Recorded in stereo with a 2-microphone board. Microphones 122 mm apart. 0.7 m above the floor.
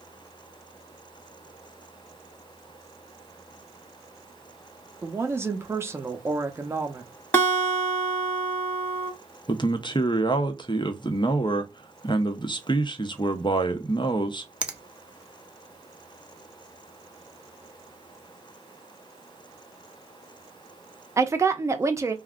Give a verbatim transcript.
The one is impersonal or economic. But the materiality of the knower and of the species whereby it knows I'd forgotten that winter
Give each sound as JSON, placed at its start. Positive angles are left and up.
{"t": 5.0, "sound": "a woman speaking", "side_deg": -20, "distance_m": 0.7}
{"t": 7.3, "sound": "a guitar", "side_deg": 15, "distance_m": 1.7}
{"t": 9.5, "sound": "a man speaking", "side_deg": 40, "distance_m": 0.6}
{"t": 14.6, "sound": "a finger snap", "side_deg": -10, "distance_m": 0.5}
{"t": 21.2, "sound": "a woman speaking", "side_deg": -25, "distance_m": 0.6}